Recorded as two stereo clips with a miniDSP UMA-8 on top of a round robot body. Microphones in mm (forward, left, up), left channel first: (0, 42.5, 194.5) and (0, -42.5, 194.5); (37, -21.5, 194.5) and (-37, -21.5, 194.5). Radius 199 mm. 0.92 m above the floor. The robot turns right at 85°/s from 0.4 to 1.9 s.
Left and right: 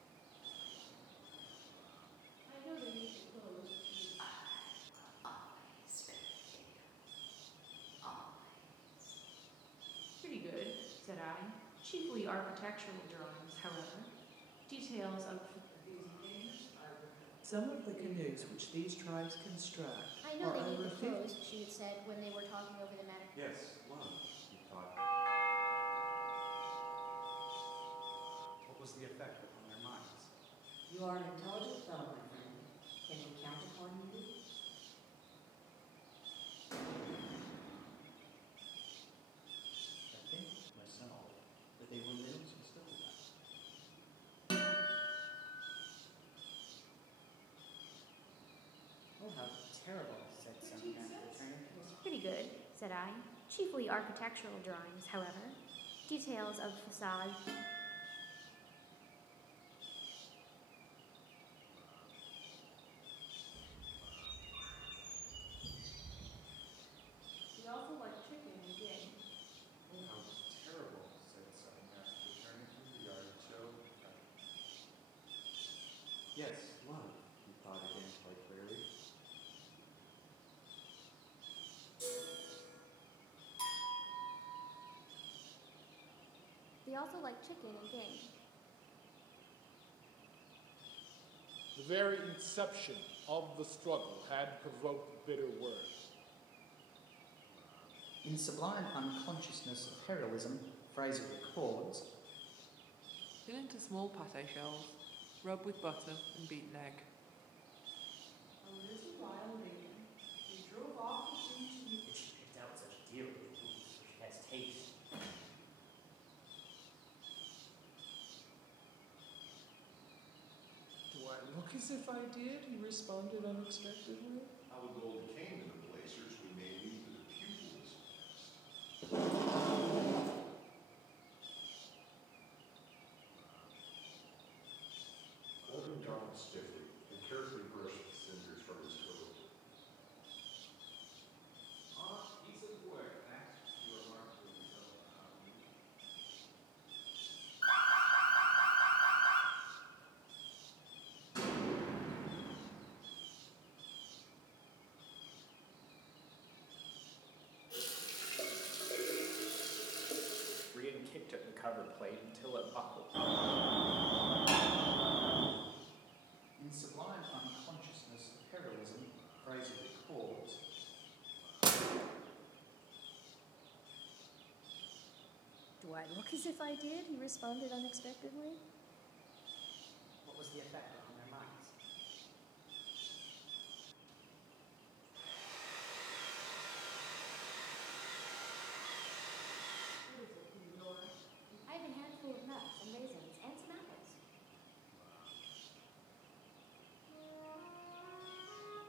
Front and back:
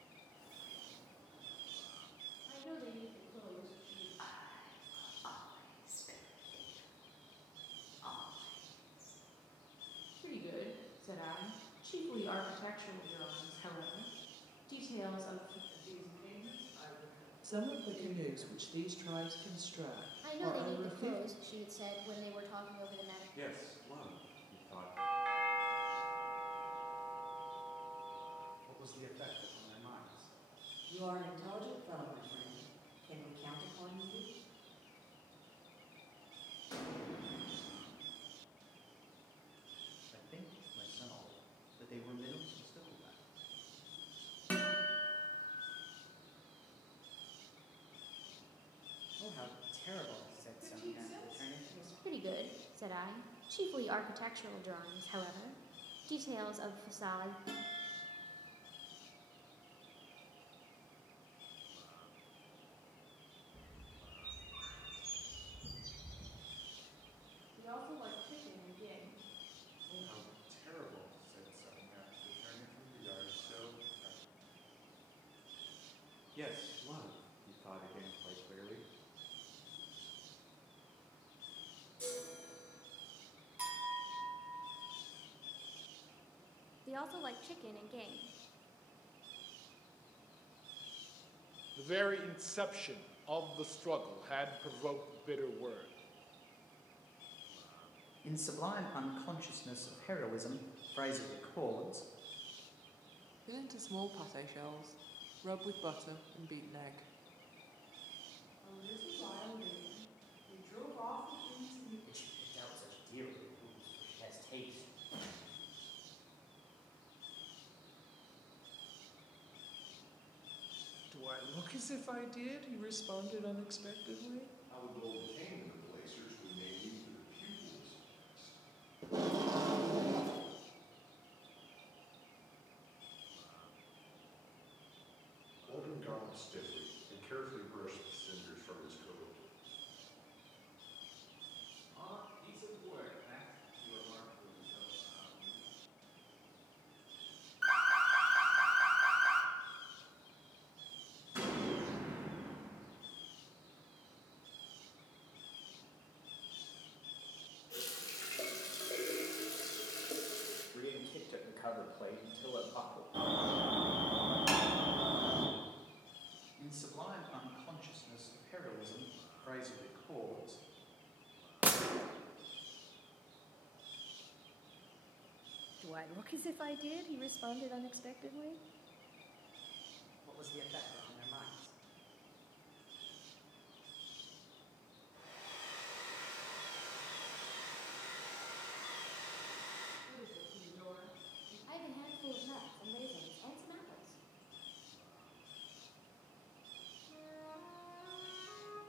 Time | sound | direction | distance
2.5 | a woman speaking | 60° right | 2 m
4.2 | whispering | 50° left | 4 m
10.2 | a woman speaking | 10° left | 1.5 m
15.7 | a woman speaking | 70° left | 5 m
17.4 | a woman speaking | 150° right | 1.1 m
20.2 | a woman speaking | 140° right | 1.1 m
23.4 | a man speaking | 50° right | 1.5 m
25.0 | a doorbell | 105° left | 1.8 m
28.7 | a man speaking | 175° left | 2 m
30.9 | a woman speaking | 155° left | 3 m
36.7 | an explosion | 35° left | 1.1 m
40.1 | a man speaking | 75° left | 1.6 m
44.5 | a guitar | 70° left | 1.6 m
49.2 | a man speaking | 55° left | 1.3 m
50.6 | a woman speaking | 100° left | 4 m
52.0 | a woman speaking | 155° left | 0.8 m
57.5 | a guitar | 155° right | 0.7 m
63.5 | a bird | 60° right | 2.5 m
67.6 | a woman speaking | 155° left | 2 m
69.9 | a man speaking | 125° right | 2.0 m
76.4 | a man speaking | 95° left | 1.1 m
82.0 | a chime | 70° left | 4.5 m
83.6 | a clink | 110° left | 3 m
86.9 | a woman speaking | 95° left | 0.8 m
91.8 | a man speaking | 95° right | 0.7 m
98.2 | a man speaking | 55° left | 1.1 m
103.5 | a woman speaking | 160° right | 0.8 m
108.6 | a woman speaking | 35° right | 4 m
112.0 | a man speaking | 30° right | 3 m
115.1 | a whoosh | 20° right | 1.0 m
121.1 | a woman speaking | 85° right | 1.1 m
124.7 | a man speaking | 15° left | 2.5 m
129.0 | tape being pulled | 145° left | 1.1 m
135.7 | a man speaking | 90° left | 4 m
141.7 | a man speaking | 145° left | 3.5 m
147.6 | an alarm | 95° left | 1.1 m
151.3 | an explosion | 130° left | 5 m
157.7 | a running tap | 45° left | 0.6 m
160.7 | a man speaking | straight ahead | 1.6 m
163.1 | an alarm | 170° right | 2.5 m
164.5 | tapping | 95° left | 2.5 m
166.6 | a man speaking | 80° right | 2.5 m
171.6 | a gunshot | 110° right | 1.2 m
175.8 | a woman speaking | 125° left | 0.6 m
180.2 | a man speaking | 125° right | 1.7 m
185.1 | a hair dryer | 5° left | 4.5 m
190.1 | a woman speaking | 115° left | 4 m
191.7 | a woman speaking | 30° right | 1.3 m
197.1 | a flute | 75° left | 0.7 m